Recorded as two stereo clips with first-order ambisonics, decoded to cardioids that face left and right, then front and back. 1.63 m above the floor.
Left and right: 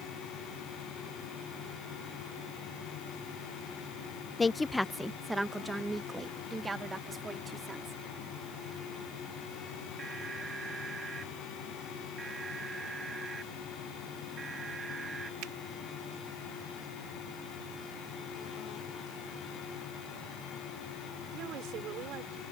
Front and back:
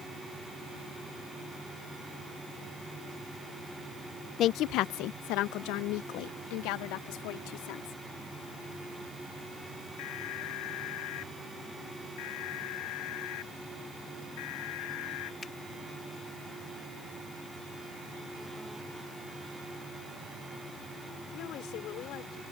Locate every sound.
4.4 s a woman speaking: 25° left; by 8.0 s 15° right
10.0 s an alarm: 15° right
15.4 s a finger snap: 70° right
21.3 s a woman speaking: 45° right